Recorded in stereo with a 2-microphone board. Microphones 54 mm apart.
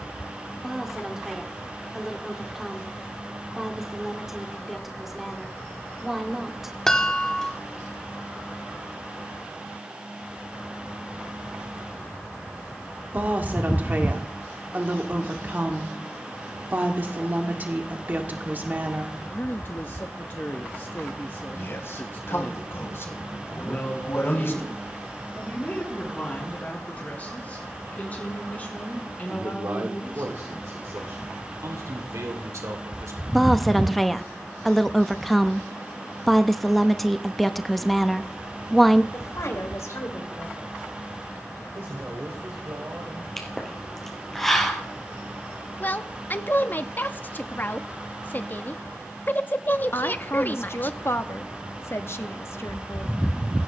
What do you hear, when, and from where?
0.6 s a woman speaking: 5° right (ahead or behind), 2 m
6.9 s a chime: 10° left (ahead or behind), 1.5 m
13.1 s a woman speaking: 35° right (ahead or behind), 2 m
19.3 s a man speaking: 40° left (ahead or behind), 0.7 m
21.6 s a man speaking: 50° left (ahead or behind), 4 m
23.6 s a woman speaking: 30° left (ahead or behind), 6.5 m
29.3 s a man speaking: 60° right (ahead or behind), 1.9 m
31.6 s a man speaking: 70° right (ahead or behind), 3 m
33.3 s a woman speaking: 5° left (ahead or behind), 0.6 m
39.1 s a woman speaking: 65° left (ahead or behind), 3 m
41.8 s a man speaking: 45° right (ahead or behind), 2.5 m
43.4 s a pop: 5° left (ahead or behind), 2.5 m
45.8 s a woman speaking: 35° left (ahead or behind), 0.7 m
49.9 s a woman speaking: 55° left (ahead or behind), 1.0 m